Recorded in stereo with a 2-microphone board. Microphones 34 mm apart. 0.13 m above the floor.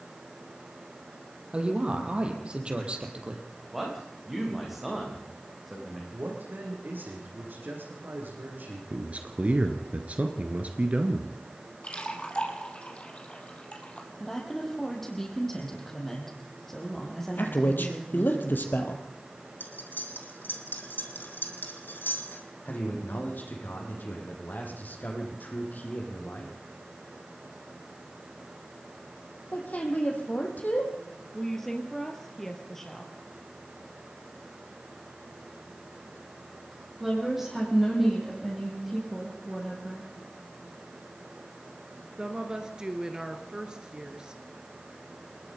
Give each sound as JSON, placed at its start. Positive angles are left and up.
{"t": 1.5, "sound": "a woman speaking", "side_deg": -35, "distance_m": 4.5}
{"t": 3.7, "sound": "a man speaking", "side_deg": -5, "distance_m": 9.0}
{"t": 6.1, "sound": "a man speaking", "side_deg": -70, "distance_m": 8.0}
{"t": 8.9, "sound": "a man speaking", "side_deg": -45, "distance_m": 2.5}
{"t": 11.8, "sound": "a splash", "side_deg": 30, "distance_m": 3.5}
{"t": 14.2, "sound": "a woman speaking", "side_deg": 5, "distance_m": 6.0}
{"t": 17.4, "sound": "a man speaking", "side_deg": 70, "distance_m": 4.0}
{"t": 19.6, "sound": "cutlery clinking", "side_deg": 75, "distance_m": 3.0}
{"t": 22.6, "sound": "a man speaking", "side_deg": 70, "distance_m": 6.5}
{"t": 29.5, "sound": "a woman speaking", "side_deg": 50, "distance_m": 5.0}
{"t": 31.3, "sound": "a woman speaking", "side_deg": 5, "distance_m": 3.0}
{"t": 37.0, "sound": "a woman speaking", "side_deg": -15, "distance_m": 6.5}
{"t": 42.2, "sound": "a woman speaking", "side_deg": -20, "distance_m": 2.0}